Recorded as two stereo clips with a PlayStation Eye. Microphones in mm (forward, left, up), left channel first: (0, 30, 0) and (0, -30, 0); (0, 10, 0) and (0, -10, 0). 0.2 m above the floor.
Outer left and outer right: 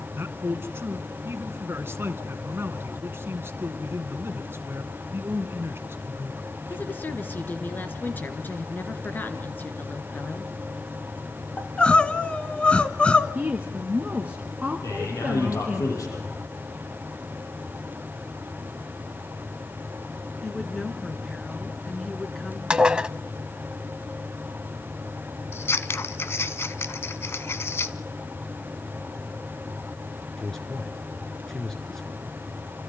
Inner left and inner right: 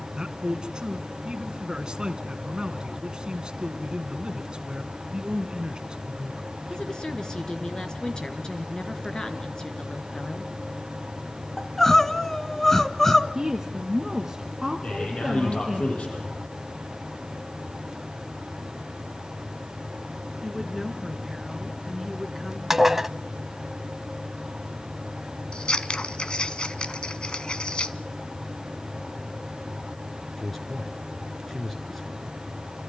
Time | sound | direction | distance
0.1 | a man speaking | 45° right (ahead or behind) | 2 m
6.7 | a woman speaking | 35° left (ahead or behind) | 2.5 m
11.6 | crying | 20° left (ahead or behind) | 1.0 m
13.3 | a woman speaking | 25° right (ahead or behind) | 1.7 m
14.8 | a man speaking | 70° left (ahead or behind) | 7.5 m
20.4 | a woman speaking | 5° left (ahead or behind) | 2.5 m
22.7 | dishes clattering | 15° right (ahead or behind) | 0.7 m
25.5 | scissors | 45° left (ahead or behind) | 0.9 m
30.4 | a man speaking | 5° left (ahead or behind) | 3.5 m